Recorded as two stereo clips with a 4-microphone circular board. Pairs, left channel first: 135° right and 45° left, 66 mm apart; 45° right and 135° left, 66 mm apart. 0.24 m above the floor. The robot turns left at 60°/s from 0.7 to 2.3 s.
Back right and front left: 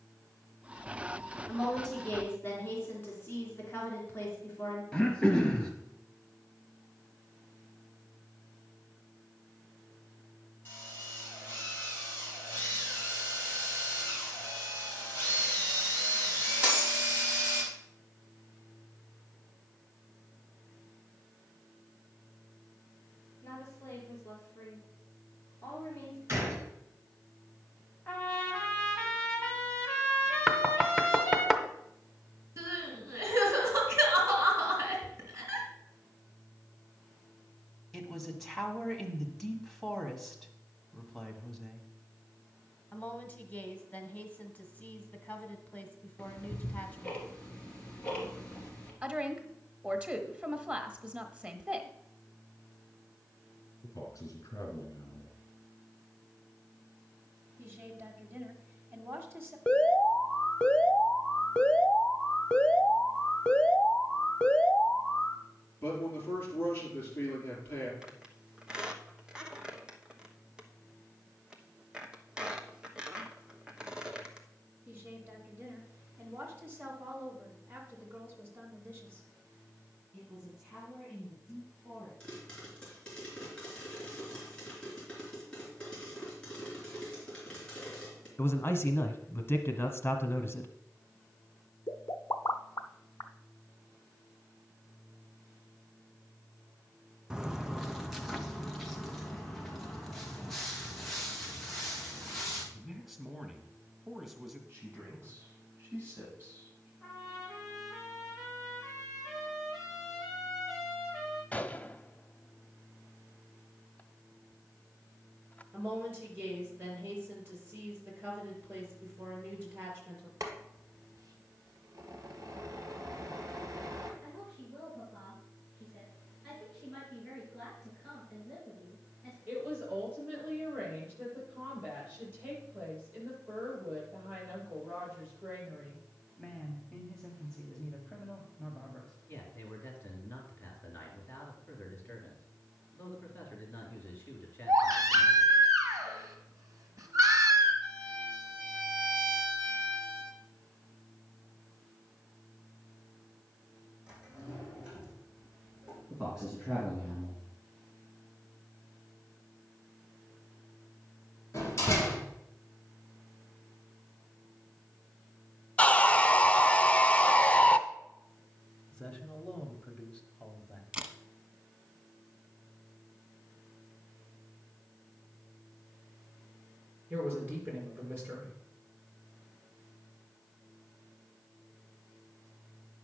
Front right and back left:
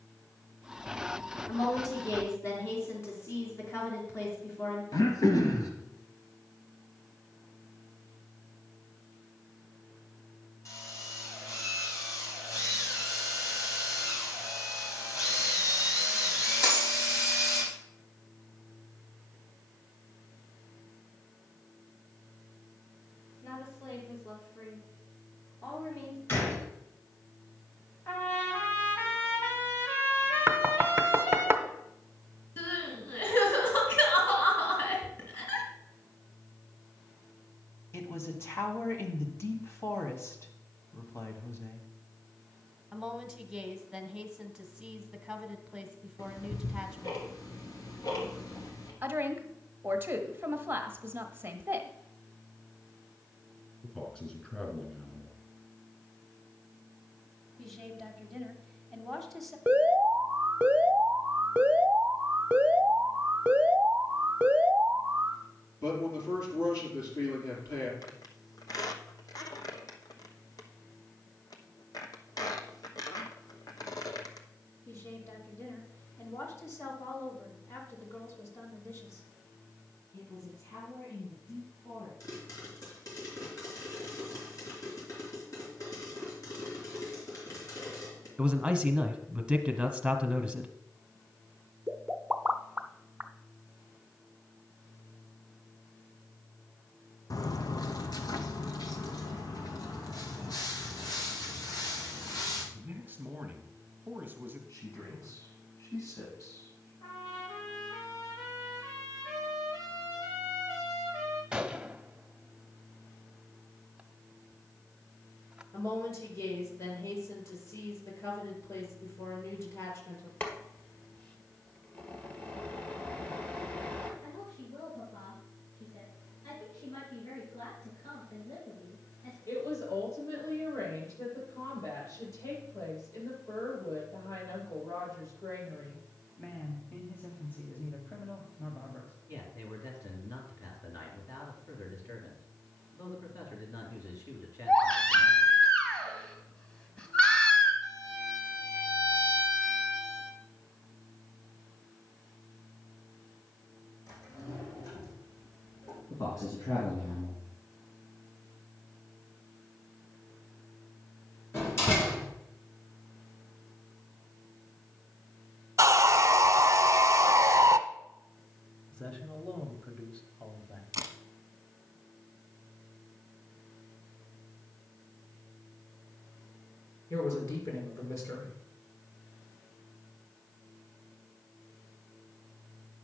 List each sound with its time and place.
1.5 s a woman speaking: 35° right, 3 m; by 4.8 s 85° right, 3 m
4.9 s throat clearing: 60° right, 1.7 m
10.7 s a drill: 80° right, 5 m
16.6 s breaking glass: 25° right, 3.5 m
23.4 s a woman speaking: 85° right, 4.5 m
26.3 s a gunshot: straight ahead, 3 m
28.1 s a trumpet: 75° right, 2 m
30.5 s knocking: 125° left, 0.8 m
32.6 s crying: 5° left, 3 m
37.9 s a man speaking: 50° right, 1.8 m
42.9 s a woman speaking: 155° right, 1.5 m
46.2 s ticking: 60° right, 2.5 m
49.0 s a woman speaking: 100° left, 1.2 m
53.8 s a man speaking: 115° right, 3 m
57.6 s a woman speaking: 40° left, 1.7 m
59.7 s an alarm: 170° left, 0.7 m
65.8 s a man speaking: 80° right, 4.5 m
68.0 s a squeak: 30° right, 1.0 m
74.9 s a woman speaking: 5° right, 2.5 m
80.1 s a man speaking: 45° right, 6 m
82.2 s a pop: 65° right, 4 m
88.4 s a man speaking: 155° right, 1.2 m
91.9 s a pop: 150° right, 0.6 m
97.3 s footsteps: 30° right, 0.5 m; by 102.6 s 50° right, 3.5 m
102.7 s a man speaking: 125° left, 1.5 m
104.7 s a man speaking: 15° right, 6 m
107.0 s a trumpet: 45° right, 3 m
111.5 s a gunshot: 165° right, 0.5 m
115.7 s a woman speaking: 15° right, 5 m
120.4 s boiling: 15° left, 1.8 m
124.2 s a woman speaking: 45° right, 5 m
129.5 s a woman speaking: 20° right, 7 m
136.4 s a man speaking: 60° right, 1.7 m
139.3 s a man speaking: 75° right, 3 m
144.7 s a baby crying: 25° left, 1.9 m
147.8 s a violin: 55° right, 5.5 m
154.1 s a drawer: 30° right, 5 m
156.1 s a man speaking: 35° right, 3.5 m
161.5 s a door slam: 90° right, 4 m
165.8 s sawing: 160° left, 0.5 m
168.9 s a man speaking: 85° right, 1.3 m
170.9 s a camera shutter: 115° left, 1.0 m
177.1 s a man speaking: 15° right, 4.5 m